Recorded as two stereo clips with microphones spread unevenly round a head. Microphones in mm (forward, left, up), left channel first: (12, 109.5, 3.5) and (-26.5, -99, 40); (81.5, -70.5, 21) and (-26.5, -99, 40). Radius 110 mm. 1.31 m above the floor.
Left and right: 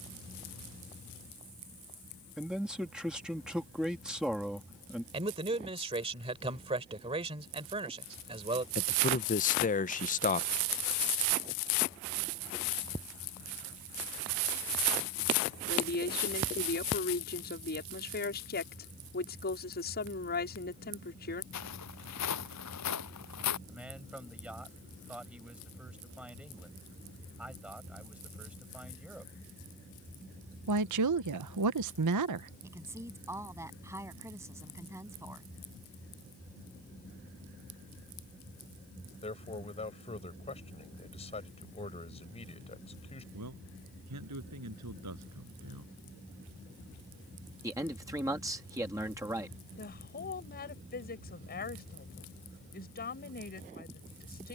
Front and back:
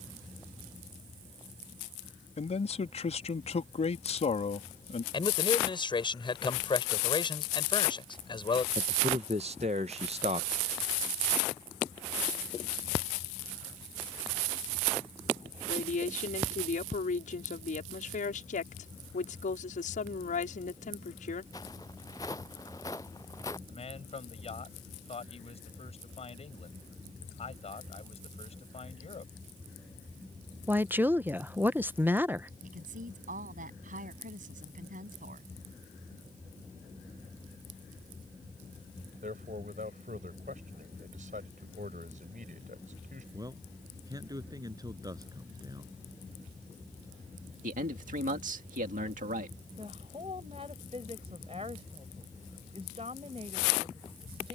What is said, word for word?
And then Sir Tristram took great sorrow, and... And with the new administration had come fresh decorations and furnishings, as well as... At the foot of this stair she stopped. Radiation into the upper regions of the atmosphere is checked, which causes a sudden rise in the temperature. The man from the yacht thought he was the first to find England. I thought I was the first to find Europe. Why, Julia, what is the matter? He concedes all that higher criticism contends for. Therefore, without further questioning, they decided to order his immediate execution. Well, can't do a thing until dust comes down. At the end of three months, he had learned to write. The whole metaphysics of Aristotle is dominated by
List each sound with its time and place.
2.4 s a man speaking: 15° right
5.1 s a man speaking: 35° right
8.8 s a man speaking: 135° left
15.7 s a woman speaking: 30° left
21.5 s footsteps: 90° left; by 23.6 s 95° left
23.7 s a man speaking: 15° right
30.7 s a woman speaking: 90° right
32.6 s a woman speaking: straight behind
39.2 s a man speaking: 145° left
43.3 s a man speaking: 110° right
47.6 s a man speaking: straight behind
49.8 s a woman speaking: 130° left